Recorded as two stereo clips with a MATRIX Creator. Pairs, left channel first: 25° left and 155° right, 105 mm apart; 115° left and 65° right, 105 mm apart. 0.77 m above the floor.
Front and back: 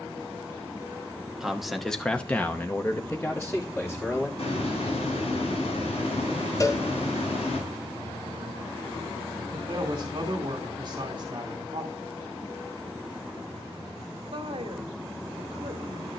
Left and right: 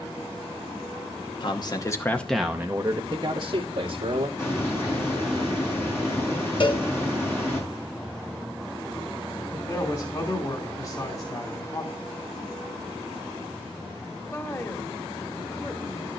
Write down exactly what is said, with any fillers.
Tom sent his craft down in order to pick out a safe place for Owen. There was other work besides that of Papa. Fire!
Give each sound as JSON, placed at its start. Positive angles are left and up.
{"t": 1.4, "sound": "a man speaking", "azimuth_deg": 120, "distance_m": 1.2}
{"t": 4.4, "sound": "a hiss", "azimuth_deg": 45, "distance_m": 5.0}
{"t": 6.6, "sound": "a cowbell", "azimuth_deg": 80, "distance_m": 0.8}
{"t": 9.5, "sound": "a man speaking", "azimuth_deg": 165, "distance_m": 2.5}
{"t": 14.3, "sound": "a woman speaking", "azimuth_deg": 175, "distance_m": 1.5}